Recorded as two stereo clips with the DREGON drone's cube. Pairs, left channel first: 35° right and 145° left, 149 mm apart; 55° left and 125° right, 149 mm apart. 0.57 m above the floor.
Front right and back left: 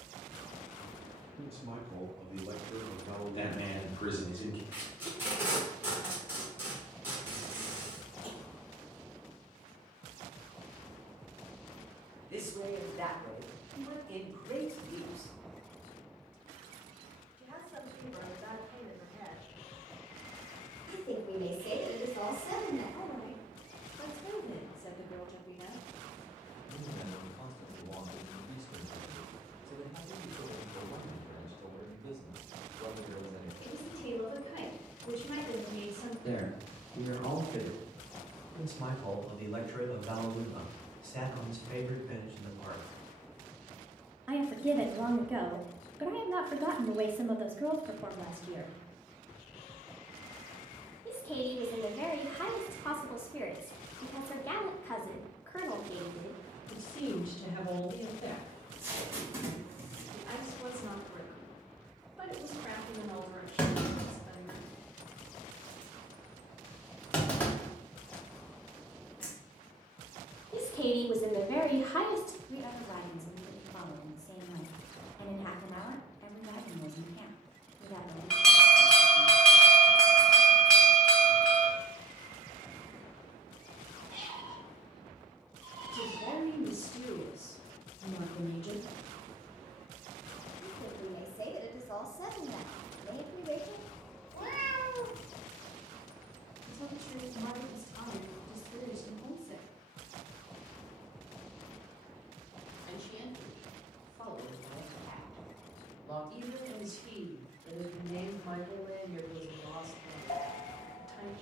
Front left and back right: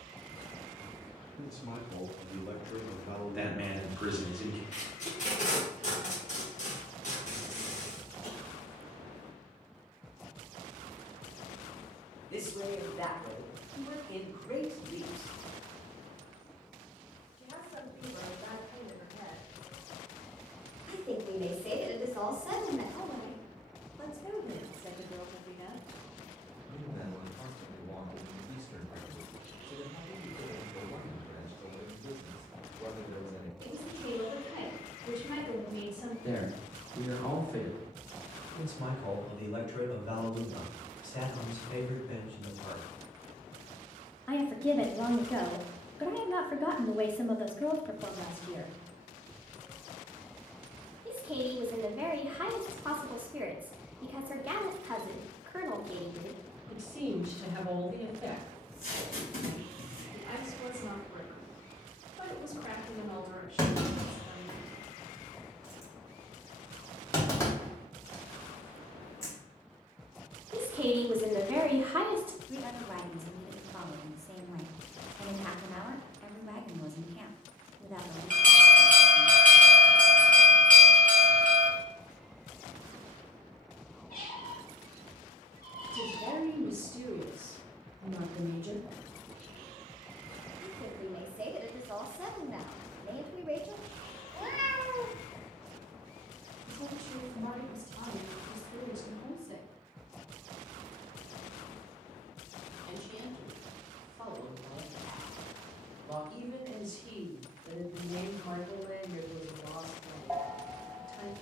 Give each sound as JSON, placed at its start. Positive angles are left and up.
{"t": 1.4, "sound": "a man speaking", "azimuth_deg": 120, "distance_m": 1.2}
{"t": 3.3, "sound": "a man speaking", "azimuth_deg": -40, "distance_m": 1.0}
{"t": 4.7, "sound": "tape being pulled", "azimuth_deg": 75, "distance_m": 1.3}
{"t": 8.2, "sound": "tapping", "azimuth_deg": 70, "distance_m": 1.8}
{"t": 12.3, "sound": "a man speaking", "azimuth_deg": 95, "distance_m": 1.1}
{"t": 17.4, "sound": "a woman speaking", "azimuth_deg": 70, "distance_m": 1.5}
{"t": 20.9, "sound": "a woman speaking", "azimuth_deg": -40, "distance_m": 1.6}
{"t": 22.9, "sound": "a woman speaking", "azimuth_deg": 5, "distance_m": 0.7}
{"t": 26.7, "sound": "a man speaking", "azimuth_deg": 110, "distance_m": 2.0}
{"t": 33.6, "sound": "a woman speaking", "azimuth_deg": -10, "distance_m": 1.5}
{"t": 36.2, "sound": "a man speaking", "azimuth_deg": -5, "distance_m": 1.4}
{"t": 38.5, "sound": "a man speaking", "azimuth_deg": 50, "distance_m": 1.9}
{"t": 44.3, "sound": "a woman speaking", "azimuth_deg": 100, "distance_m": 0.6}
{"t": 51.0, "sound": "a woman speaking", "azimuth_deg": -70, "distance_m": 0.7}
{"t": 56.7, "sound": "a woman speaking", "azimuth_deg": -40, "distance_m": 1.6}
{"t": 58.5, "sound": "tape being pulled", "azimuth_deg": 70, "distance_m": 1.2}
{"t": 60.1, "sound": "a woman speaking", "azimuth_deg": 65, "distance_m": 1.9}
{"t": 63.6, "sound": "a clunk", "azimuth_deg": 25, "distance_m": 0.8}
{"t": 70.5, "sound": "a woman speaking", "azimuth_deg": -70, "distance_m": 0.7}
{"t": 72.5, "sound": "a woman speaking", "azimuth_deg": -30, "distance_m": 0.6}
{"t": 78.3, "sound": "an alarm", "azimuth_deg": -120, "distance_m": 0.8}
{"t": 84.1, "sound": "a squeak", "azimuth_deg": 65, "distance_m": 2.0}
{"t": 85.9, "sound": "a woman speaking", "azimuth_deg": -55, "distance_m": 0.9}
{"t": 90.6, "sound": "a woman speaking", "azimuth_deg": -55, "distance_m": 0.6}
{"t": 94.3, "sound": "a cat meowing", "azimuth_deg": -40, "distance_m": 1.5}
{"t": 96.7, "sound": "a woman speaking", "azimuth_deg": 30, "distance_m": 1.6}
{"t": 102.9, "sound": "a woman speaking", "azimuth_deg": -45, "distance_m": 1.2}
{"t": 106.3, "sound": "a woman speaking", "azimuth_deg": 60, "distance_m": 1.2}
{"t": 110.3, "sound": "a bell", "azimuth_deg": -35, "distance_m": 0.7}